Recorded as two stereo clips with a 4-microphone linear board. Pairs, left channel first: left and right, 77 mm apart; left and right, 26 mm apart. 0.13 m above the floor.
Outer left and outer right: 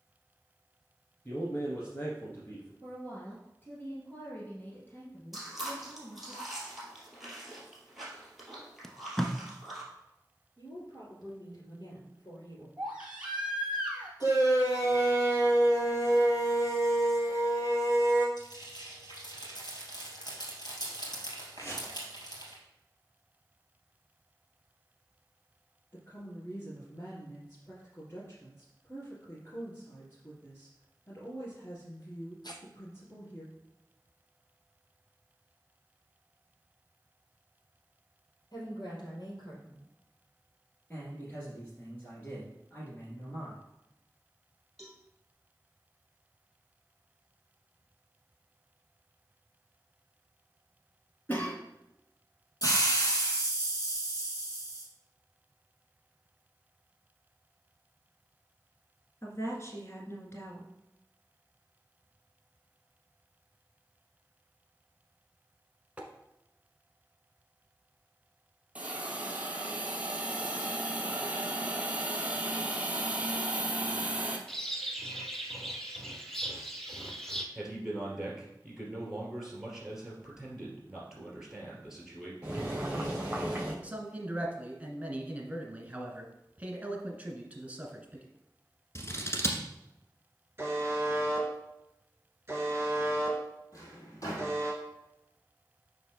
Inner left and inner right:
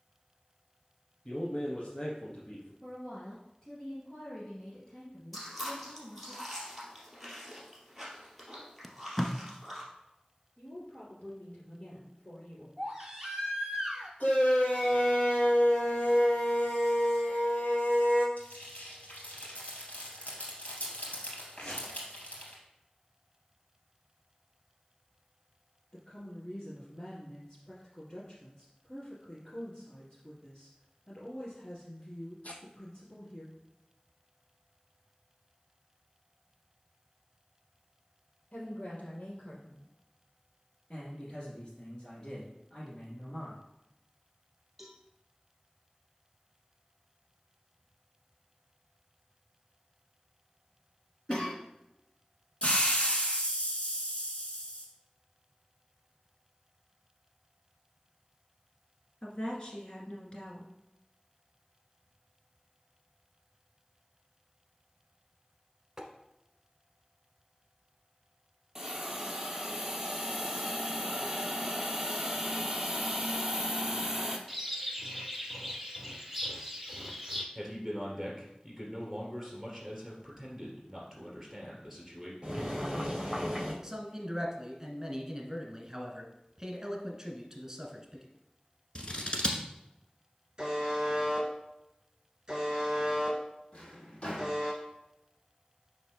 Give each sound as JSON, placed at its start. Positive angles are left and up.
{"t": 1.2, "sound": "a man speaking", "side_deg": 30, "distance_m": 1.7}
{"t": 2.8, "sound": "a woman speaking", "side_deg": 25, "distance_m": 2.0}
{"t": 5.3, "sound": "chewing", "side_deg": -5, "distance_m": 2.5}
{"t": 8.8, "sound": "tape being pulled", "side_deg": 5, "distance_m": 0.7}
{"t": 10.6, "sound": "a woman speaking", "side_deg": 50, "distance_m": 2.5}
{"t": 12.8, "sound": "a baby crying", "side_deg": -15, "distance_m": 1.6}
{"t": 14.2, "sound": "a shout", "side_deg": 60, "distance_m": 3.0}
{"t": 18.4, "sound": "frying", "side_deg": 65, "distance_m": 3.0}
{"t": 21.6, "sound": "a whoosh", "side_deg": 40, "distance_m": 3.0}
{"t": 25.9, "sound": "a woman speaking", "side_deg": 35, "distance_m": 2.5}
{"t": 32.4, "sound": "tearing paper", "side_deg": 65, "distance_m": 1.1}
{"t": 38.5, "sound": "a woman speaking", "side_deg": 60, "distance_m": 2.5}
{"t": 40.9, "sound": "a man speaking", "side_deg": 20, "distance_m": 2.5}
{"t": 44.8, "sound": "a cowbell", "side_deg": 5, "distance_m": 1.9}
{"t": 51.3, "sound": "a cough", "side_deg": 30, "distance_m": 1.9}
{"t": 52.6, "sound": "a hiss", "side_deg": 50, "distance_m": 2.5}
{"t": 59.2, "sound": "a woman speaking", "side_deg": 40, "distance_m": 1.8}
{"t": 66.0, "sound": "tapping", "side_deg": -15, "distance_m": 1.2}
{"t": 68.8, "sound": "a hiss", "side_deg": -20, "distance_m": 1.1}
{"t": 74.5, "sound": "a bird", "side_deg": 5, "distance_m": 1.1}
{"t": 77.5, "sound": "a man speaking", "side_deg": -10, "distance_m": 3.0}
{"t": 82.4, "sound": "boiling", "side_deg": -20, "distance_m": 3.0}
{"t": 83.8, "sound": "a man speaking", "side_deg": -20, "distance_m": 1.3}
{"t": 89.0, "sound": "scissors", "side_deg": 40, "distance_m": 1.3}
{"t": 90.6, "sound": "a buzzer", "side_deg": -30, "distance_m": 2.5}
{"t": 93.7, "sound": "a drawer", "side_deg": 45, "distance_m": 3.0}